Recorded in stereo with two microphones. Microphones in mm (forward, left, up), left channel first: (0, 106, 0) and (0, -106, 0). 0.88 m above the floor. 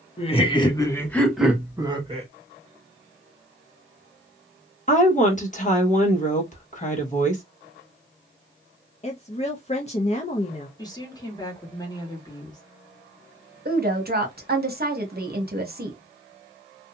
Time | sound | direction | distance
0.2 | laughter | 30° left (ahead or behind) | 1.2 m
4.9 | a woman speaking | 35° left (ahead or behind) | 1.2 m
9.0 | a woman speaking | 30° left (ahead or behind) | 0.5 m
10.8 | a woman speaking | 20° left (ahead or behind) | 1.3 m
13.7 | a woman speaking | 45° right (ahead or behind) | 0.9 m